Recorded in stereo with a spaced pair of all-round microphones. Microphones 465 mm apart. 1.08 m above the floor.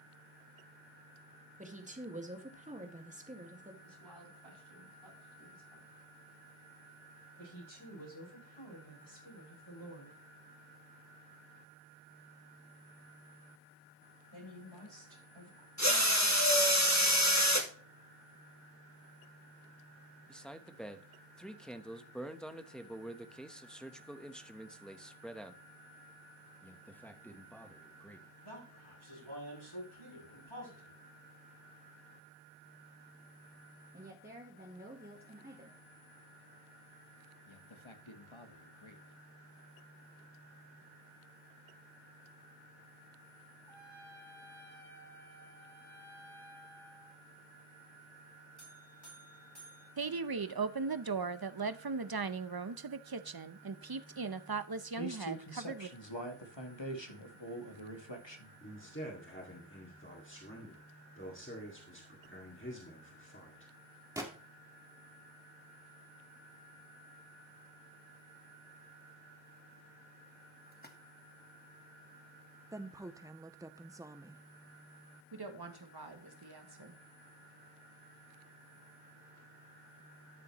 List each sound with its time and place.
1.6 s a woman speaking: 15° right (ahead or behind), 1.8 m
3.8 s a woman speaking: 65° left (ahead or behind), 8 m
7.4 s a woman speaking: 70° left (ahead or behind), 6 m
14.3 s a woman speaking: 80° left, 6 m
15.8 s a drill: 35° left (ahead or behind), 1.6 m
20.3 s a man speaking: centre (ahead or behind), 1.0 m
26.6 s a man speaking: 5° left (ahead or behind), 1.7 m
28.4 s a man speaking: 90° left, 7.5 m
33.9 s a woman speaking: 20° right (ahead or behind), 1.9 m
37.5 s a man speaking: 80° left, 1.4 m
43.7 s a trumpet: 60° right (ahead or behind), 4 m
48.6 s a buzzer: 80° left, 4.5 m
50.0 s a woman speaking: 50° right (ahead or behind), 0.7 m
55.0 s a man speaking: 65° left (ahead or behind), 2 m
58.6 s a man speaking: 25° left (ahead or behind), 2 m
64.2 s a gunshot: 5° right (ahead or behind), 2 m
70.7 s a splash: 20° left (ahead or behind), 1.2 m
72.7 s a woman speaking: 10° right (ahead or behind), 0.5 m
75.3 s a woman speaking: 55° right (ahead or behind), 1.8 m